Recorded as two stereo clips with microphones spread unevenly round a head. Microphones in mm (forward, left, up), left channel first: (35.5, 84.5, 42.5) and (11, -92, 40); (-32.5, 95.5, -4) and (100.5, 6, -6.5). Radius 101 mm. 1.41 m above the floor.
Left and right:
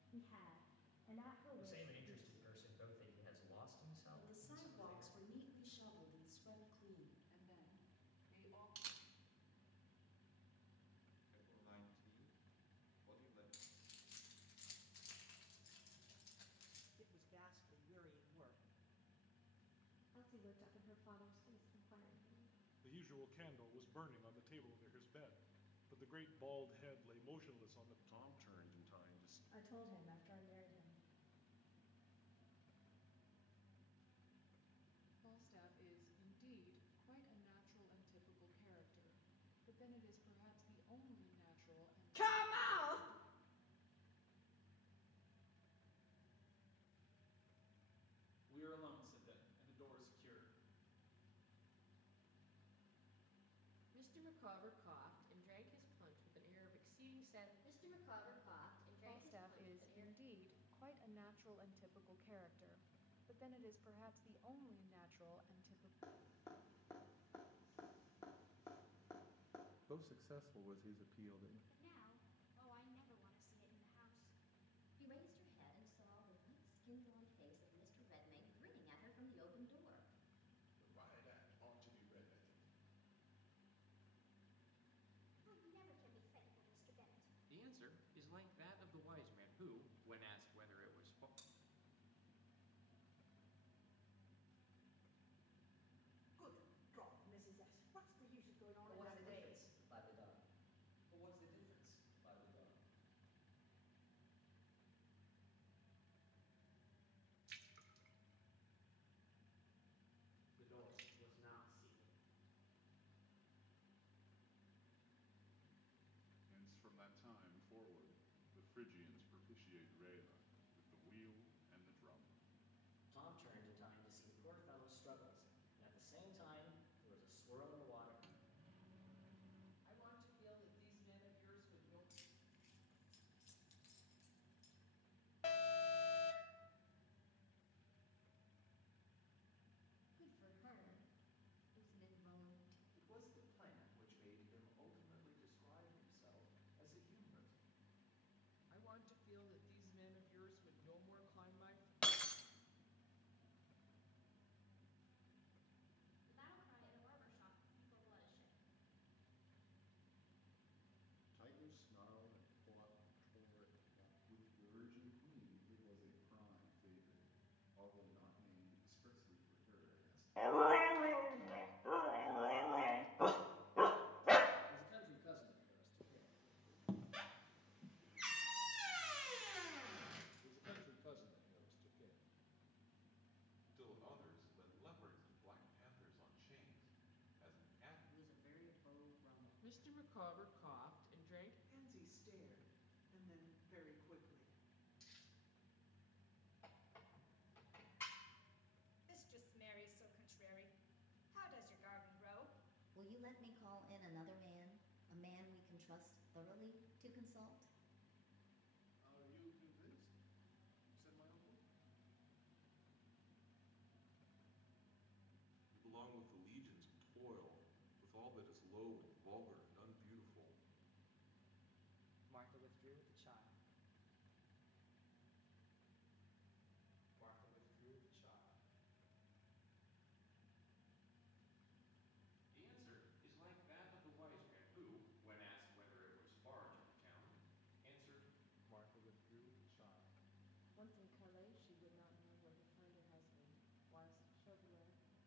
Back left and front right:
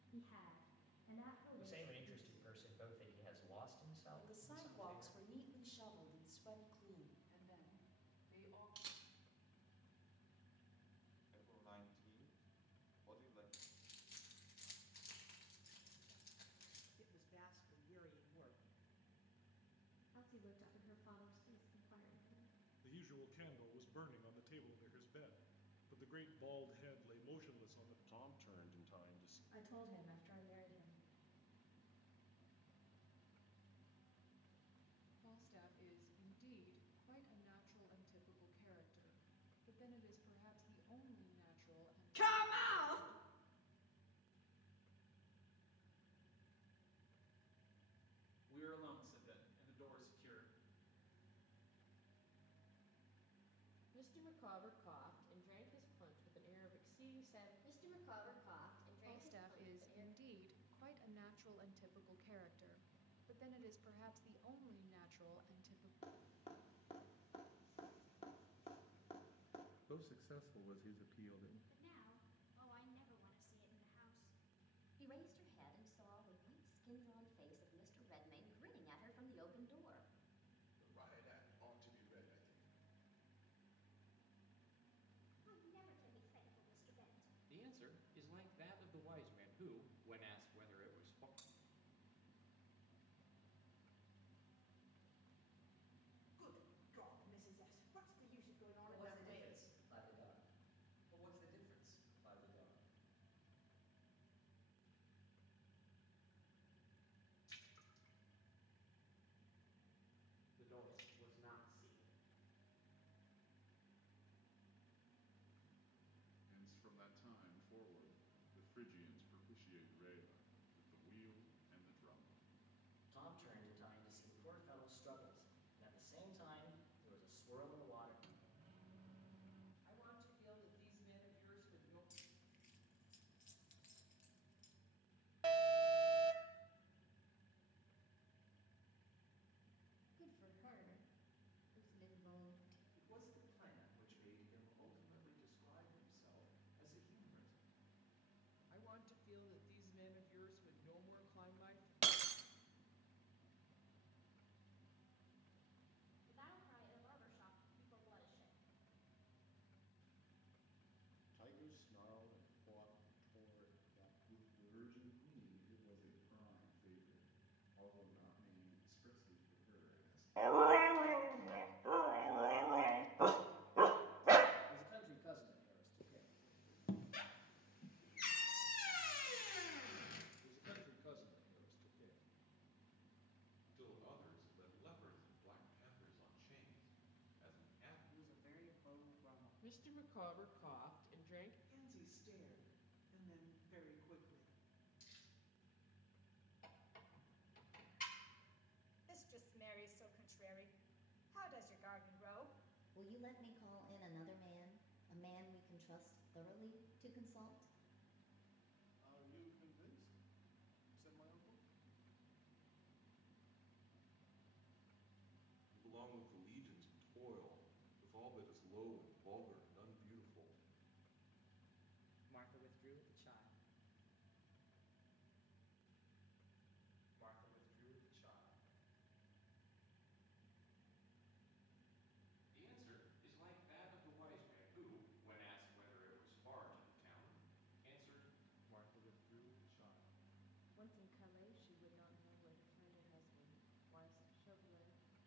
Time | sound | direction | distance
0.1 | a woman speaking | 135° left | 1.8 m
1.6 | a man speaking | 100° left | 6.5 m
4.1 | a woman speaking | 85° left | 3 m
7.3 | a woman speaking | 130° left | 3.5 m
8.8 | a camera shutter | 105° right | 0.7 m
11.3 | a man speaking | 85° left | 3 m
13.5 | keys jangling | 125° left | 1.3 m
17.0 | a man speaking | 160° right | 1.2 m
20.1 | a woman speaking | 155° left | 1.3 m
22.8 | a man speaking | 165° left | 0.7 m
28.1 | a man speaking | 95° left | 0.9 m
29.5 | a woman speaking | 150° left | 2 m
35.2 | a woman speaking | 125° left | 1.6 m
42.1 | a shout | 155° left | 1.4 m
48.5 | a man speaking | 145° left | 3.5 m
53.9 | a woman speaking | 140° right | 1.2 m
57.6 | a woman speaking | 125° left | 4 m
59.0 | a woman speaking | 20° right | 0.7 m
66.0 | dripping | 145° left | 1.1 m
69.9 | a man speaking | 170° right | 0.7 m
71.7 | a woman speaking | 140° left | 1.7 m
75.0 | a woman speaking | 75° left | 2.5 m
80.8 | a man speaking | 135° left | 4.5 m
85.5 | a woman speaking | 150° right | 4 m
87.5 | a man speaking | 90° right | 1.0 m
91.4 | chewing | 135° right | 2 m
96.4 | a woman speaking | 160° left | 3.5 m
98.9 | a man speaking | 175° left | 7 m
101.1 | a man speaking | 135° left | 7.5 m
107.5 | a splash | 140° right | 0.5 m
110.6 | a man speaking | 115° left | 5.5 m
116.5 | a man speaking | straight behind | 1.7 m
123.1 | a man speaking | 135° left | 3.5 m
128.2 | a microwave | 60° right | 0.6 m
129.8 | a woman speaking | 150° left | 7 m
132.1 | keys jangling | 130° left | 0.9 m
135.4 | an alarm | 30° left | 0.8 m
140.2 | a woman speaking | 110° left | 2.0 m
142.9 | a man speaking | 160° left | 6.5 m
148.7 | a woman speaking | 120° left | 1.1 m
152.0 | breaking glass | straight ahead | 0.7 m
156.3 | a woman speaking | 90° left | 2 m
161.3 | a man speaking | 105° left | 1.4 m
164.3 | a man speaking | 165° right | 5 m
170.4 | a dog barking | straight ahead | 0.8 m
174.7 | a man speaking | 75° left | 3.5 m
176.0 | a squeak | 175° left | 0.5 m
180.4 | a man speaking | 140° left | 1.0 m
183.8 | a man speaking | straight behind | 4 m
188.1 | a man speaking | 110° left | 3 m
189.6 | a woman speaking | 115° left | 1.0 m
191.7 | a woman speaking | 160° left | 5.5 m
195.0 | crumpling | 170° left | 2.5 m
196.6 | a squeak | 160° left | 1.4 m
199.1 | a woman speaking | 75° left | 1.5 m
202.9 | a woman speaking | 150° right | 1.1 m
209.0 | a man speaking | 105° left | 2 m
215.7 | a man speaking | 100° right | 1.5 m
222.3 | a man speaking | 165° right | 0.9 m
227.2 | a man speaking | 140° left | 6 m
232.5 | a man speaking | 160° left | 7.5 m
238.7 | a man speaking | 150° left | 1.2 m
240.8 | a woman speaking | 145° left | 1.8 m